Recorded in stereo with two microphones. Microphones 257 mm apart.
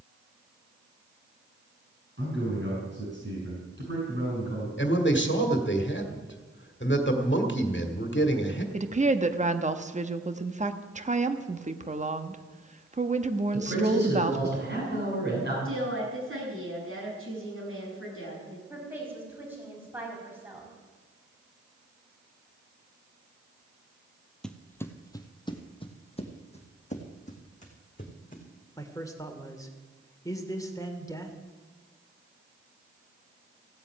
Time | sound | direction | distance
2.2 | a man speaking | 50° right (ahead or behind) | 7 m
4.8 | a man speaking | 45° left (ahead or behind) | 2.0 m
8.7 | a woman speaking | 30° right (ahead or behind) | 0.9 m
13.5 | a man speaking | 45° right (ahead or behind) | 6.5 m
15.7 | a woman speaking | 55° right (ahead or behind) | 7 m
18.7 | a woman speaking | 10° right (ahead or behind) | 4 m
24.4 | footsteps | 5° left (ahead or behind) | 1.1 m
28.8 | a man speaking | 15° left (ahead or behind) | 1.9 m